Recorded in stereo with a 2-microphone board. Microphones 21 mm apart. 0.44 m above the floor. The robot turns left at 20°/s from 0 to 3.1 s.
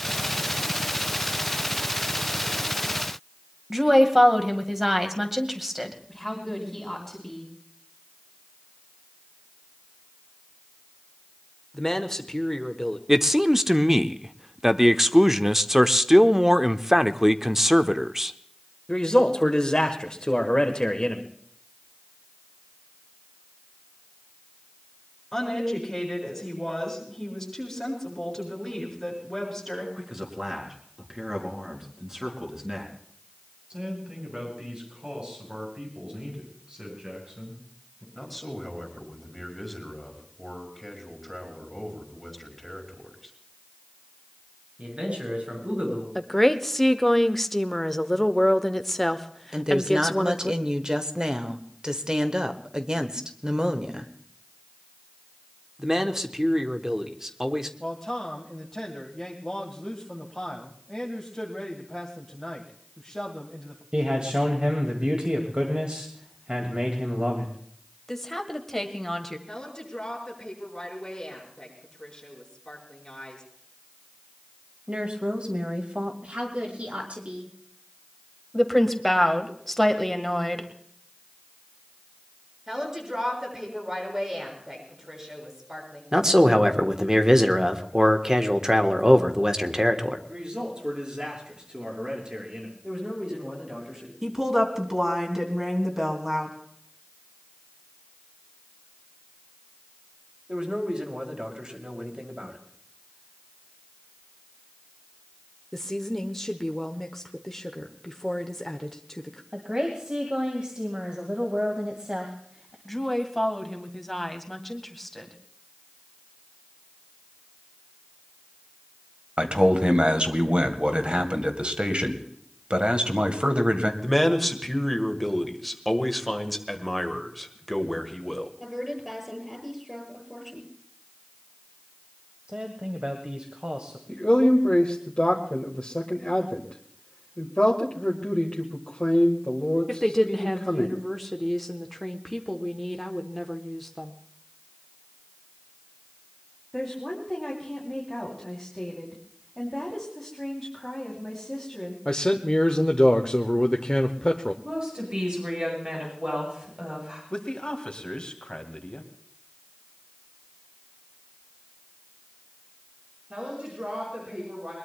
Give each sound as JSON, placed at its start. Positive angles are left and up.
{"t": 3.7, "sound": "a woman speaking", "side_deg": -10, "distance_m": 2.0}
{"t": 6.1, "sound": "a woman speaking", "side_deg": 15, "distance_m": 3.5}
{"t": 11.7, "sound": "a man speaking", "side_deg": 20, "distance_m": 1.4}
{"t": 13.1, "sound": "a man speaking", "side_deg": -15, "distance_m": 0.7}
{"t": 18.9, "sound": "a man speaking", "side_deg": 45, "distance_m": 1.6}
{"t": 25.3, "sound": "a woman speaking", "side_deg": 15, "distance_m": 6.5}
{"t": 30.0, "sound": "a man speaking", "side_deg": -20, "distance_m": 4.5}
{"t": 33.7, "sound": "a man speaking", "side_deg": -40, "distance_m": 10.0}
{"t": 38.1, "sound": "a man speaking", "side_deg": 10, "distance_m": 5.5}
{"t": 44.8, "sound": "a man speaking", "side_deg": -75, "distance_m": 8.0}
{"t": 46.1, "sound": "a woman speaking", "side_deg": 10, "distance_m": 0.9}
{"t": 49.5, "sound": "a woman speaking", "side_deg": -35, "distance_m": 1.2}
{"t": 55.8, "sound": "a man speaking", "side_deg": -20, "distance_m": 1.2}
{"t": 57.8, "sound": "a man speaking", "side_deg": 10, "distance_m": 2.0}
{"t": 63.9, "sound": "a man speaking", "side_deg": -55, "distance_m": 2.5}
{"t": 68.1, "sound": "a woman speaking", "side_deg": 10, "distance_m": 1.9}
{"t": 69.5, "sound": "a woman speaking", "side_deg": 30, "distance_m": 6.0}
{"t": 74.9, "sound": "a woman speaking", "side_deg": -60, "distance_m": 2.0}
{"t": 76.2, "sound": "a woman speaking", "side_deg": -75, "distance_m": 5.5}
{"t": 78.5, "sound": "a woman speaking", "side_deg": 10, "distance_m": 2.0}
{"t": 82.7, "sound": "a woman speaking", "side_deg": -25, "distance_m": 6.5}
{"t": 86.1, "sound": "a man speaking", "side_deg": -25, "distance_m": 1.4}
{"t": 90.3, "sound": "a man speaking", "side_deg": -45, "distance_m": 6.0}
{"t": 92.8, "sound": "a man speaking", "side_deg": -35, "distance_m": 9.0}
{"t": 94.2, "sound": "a woman speaking", "side_deg": -25, "distance_m": 3.5}
{"t": 100.5, "sound": "a man speaking", "side_deg": -45, "distance_m": 3.0}
{"t": 105.7, "sound": "a woman speaking", "side_deg": 20, "distance_m": 1.2}
{"t": 109.5, "sound": "a woman speaking", "side_deg": -40, "distance_m": 2.5}
{"t": 112.8, "sound": "a woman speaking", "side_deg": 10, "distance_m": 2.0}
{"t": 119.4, "sound": "a man speaking", "side_deg": -60, "distance_m": 2.0}
{"t": 124.0, "sound": "a man speaking", "side_deg": 0, "distance_m": 1.7}
{"t": 128.6, "sound": "a woman speaking", "side_deg": 0, "distance_m": 9.5}
{"t": 132.5, "sound": "a man speaking", "side_deg": -60, "distance_m": 1.8}
{"t": 134.1, "sound": "a man speaking", "side_deg": 50, "distance_m": 1.8}
{"t": 139.9, "sound": "a woman speaking", "side_deg": 10, "distance_m": 1.2}
{"t": 146.7, "sound": "a woman speaking", "side_deg": 5, "distance_m": 3.5}
{"t": 152.1, "sound": "a man speaking", "side_deg": 40, "distance_m": 1.0}
{"t": 154.6, "sound": "a woman speaking", "side_deg": -40, "distance_m": 8.5}
{"t": 157.3, "sound": "a man speaking", "side_deg": 50, "distance_m": 2.5}
{"t": 163.3, "sound": "a woman speaking", "side_deg": -75, "distance_m": 5.0}